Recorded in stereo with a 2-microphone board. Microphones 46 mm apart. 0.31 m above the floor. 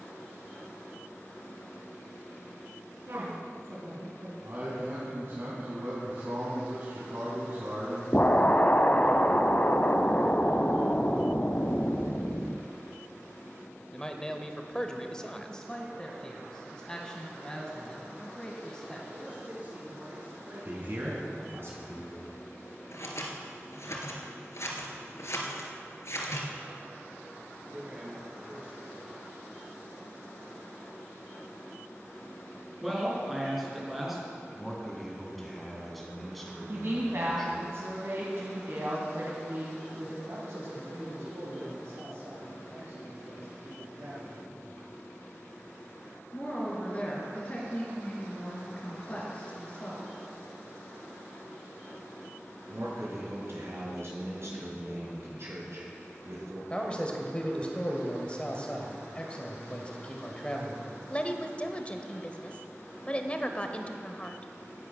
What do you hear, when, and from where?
3.1 s a woman speaking: 60° right (ahead or behind), 4 m
4.4 s a man speaking: 50° right (ahead or behind), 3 m
8.1 s an explosion: 35° left (ahead or behind), 0.6 m
13.9 s a man speaking: 15° left (ahead or behind), 0.9 m
15.4 s a man speaking: 15° left (ahead or behind), 1.8 m
19.1 s a man speaking: 45° right (ahead or behind), 4 m
20.6 s a man speaking: 55° right (ahead or behind), 3.5 m
22.9 s scissors: 70° left (ahead or behind), 2 m
27.7 s a man speaking: 40° right (ahead or behind), 5 m
32.8 s a man speaking: 5° right (ahead or behind), 4 m
34.5 s a man speaking: centre (ahead or behind), 3.5 m
36.7 s a woman speaking: 55° right (ahead or behind), 2 m
40.2 s a man speaking: 80° right, 6 m
46.3 s a woman speaking: 25° left (ahead or behind), 4 m
52.7 s a man speaking: 65° right (ahead or behind), 4 m
56.7 s a man speaking: 20° left (ahead or behind), 1.8 m
61.1 s a woman speaking: 25° left (ahead or behind), 0.9 m